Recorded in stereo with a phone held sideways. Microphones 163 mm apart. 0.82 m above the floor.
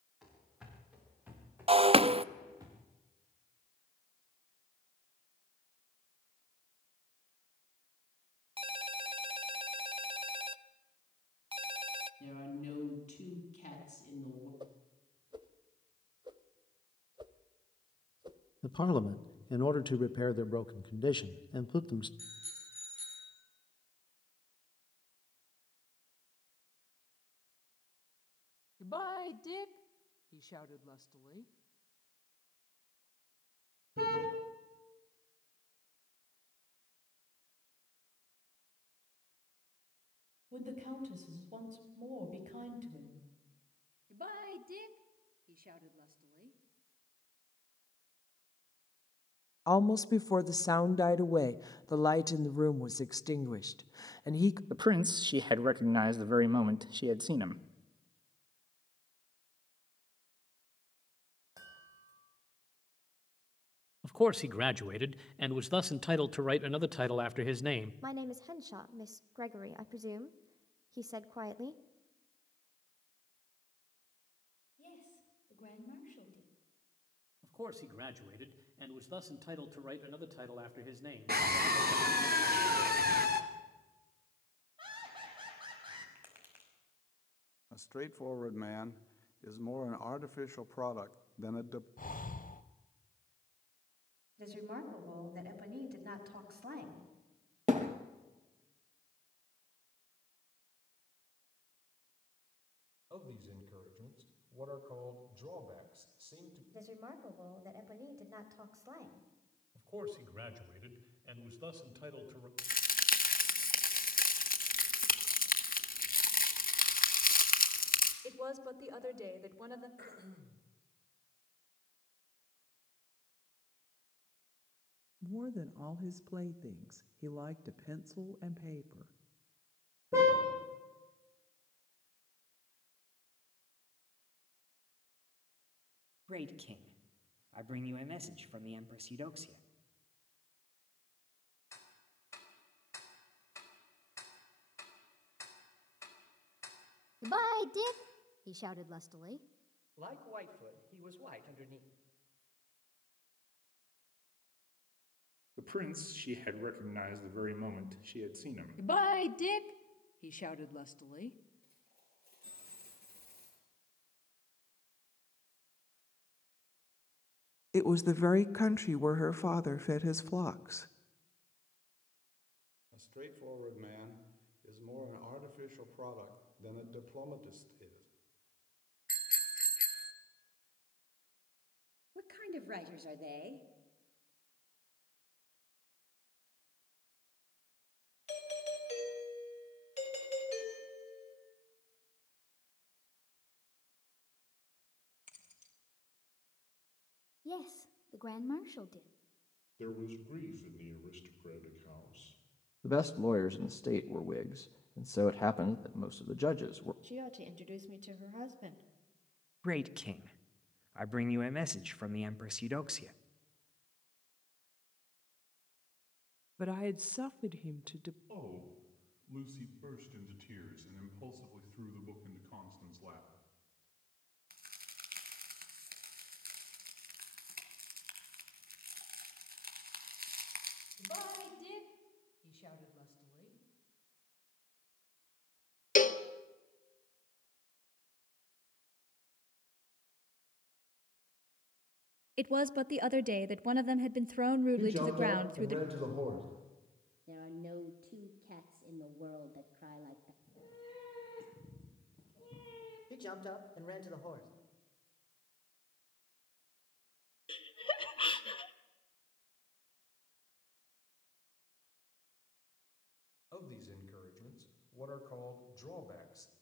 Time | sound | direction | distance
0.2 | running footsteps | centre (ahead or behind) | 7.5 m
1.7 | breaking glass | 35° right (ahead or behind) | 0.5 m
8.6 | a ringtone | 35° right (ahead or behind) | 0.8 m
12.2 | a woman speaking | 45° left (ahead or behind) | 7 m
14.6 | a whoosh | 25° right (ahead or behind) | 1.1 m
18.6 | a man speaking | 30° left (ahead or behind) | 0.9 m
22.2 | a bicycle bell | 40° right (ahead or behind) | 8.5 m
28.8 | a woman speaking | 25° left (ahead or behind) | 0.7 m
34.0 | a car horn | 75° right (ahead or behind) | 5.5 m
40.5 | a woman speaking | 50° right (ahead or behind) | 5 m
44.1 | a woman speaking | 65° right (ahead or behind) | 1.6 m
49.7 | a woman speaking | 20° left (ahead or behind) | 0.6 m
54.7 | a man speaking | 25° right (ahead or behind) | 0.6 m
61.6 | a chime | 20° right (ahead or behind) | 5.5 m
64.0 | a man speaking | 5° right (ahead or behind) | 0.6 m
68.0 | a woman speaking | 25° right (ahead or behind) | 0.9 m
74.8 | a woman speaking | 50° left (ahead or behind) | 4.5 m
77.4 | a man speaking | 20° right (ahead or behind) | 1.7 m
81.3 | a scream | 75° right (ahead or behind) | 3 m
84.8 | laughter | 30° right (ahead or behind) | 7 m
86.2 | tapping | 15° right (ahead or behind) | 5.5 m
87.7 | a man speaking | 15° left (ahead or behind) | 0.7 m
92.0 | breathing | 60° left (ahead or behind) | 1.0 m
94.4 | a woman speaking | 70° right (ahead or behind) | 5.5 m
97.7 | a thud | 50° right (ahead or behind) | 4 m
103.1 | a man speaking | 30° right (ahead or behind) | 4 m
106.7 | a woman speaking | 20° right (ahead or behind) | 3.5 m
109.8 | a man speaking | 25° right (ahead or behind) | 3.5 m
112.6 | a crack | 60° left (ahead or behind) | 1.7 m
118.2 | a woman speaking | 20° right (ahead or behind) | 2.5 m
120.0 | throat clearing | 85° right | 3.5 m
125.2 | a woman speaking | 20° right (ahead or behind) | 0.8 m
130.1 | a car horn | 20° right (ahead or behind) | 9 m
136.3 | a man speaking | 40° right (ahead or behind) | 1.6 m
141.7 | ticking | 15° left (ahead or behind) | 4.5 m
147.2 | a woman speaking | 25° right (ahead or behind) | 0.6 m
150.0 | a man speaking | 55° right (ahead or behind) | 3 m
155.6 | a man speaking | 65° right (ahead or behind) | 2 m
158.8 | a woman speaking | 55° left (ahead or behind) | 1.0 m
161.6 | a dropped coin | 70° right (ahead or behind) | 7.5 m
167.7 | a woman speaking | 15° left (ahead or behind) | 0.7 m
172.9 | a man speaking | 55° right (ahead or behind) | 2.5 m
179.1 | a bicycle bell | 60° left (ahead or behind) | 3 m
182.2 | a woman speaking | 70° right (ahead or behind) | 2 m
188.3 | a doorbell | 45° left (ahead or behind) | 6.5 m
195.3 | keys jangling | 50° right (ahead or behind) | 4.5 m
197.4 | a woman speaking | 20° left (ahead or behind) | 1.1 m
199.8 | a man speaking | 45° left (ahead or behind) | 4 m
202.8 | a man speaking | 20° left (ahead or behind) | 0.7 m
207.0 | a woman speaking | 50° right (ahead or behind) | 1.7 m
209.6 | a man speaking | 5° right (ahead or behind) | 0.8 m
216.6 | a woman speaking | 10° right (ahead or behind) | 0.6 m
218.3 | a man speaking | 65° right (ahead or behind) | 3.5 m
224.5 | a crack | 65° right (ahead or behind) | 2.5 m
231.0 | a woman speaking | 35° left (ahead or behind) | 4.5 m
235.9 | a cowbell | 55° left (ahead or behind) | 1.2 m
242.4 | a woman speaking | 60° right (ahead or behind) | 0.6 m
244.8 | a man speaking | 35° right (ahead or behind) | 3.5 m
247.3 | a woman speaking | 65° right (ahead or behind) | 1.3 m
250.4 | a cat meowing | 30° left (ahead or behind) | 5 m
253.1 | a man speaking | 25° left (ahead or behind) | 3 m
257.5 | laughter | 30° left (ahead or behind) | 0.8 m
263.5 | a man speaking | 20° left (ahead or behind) | 4 m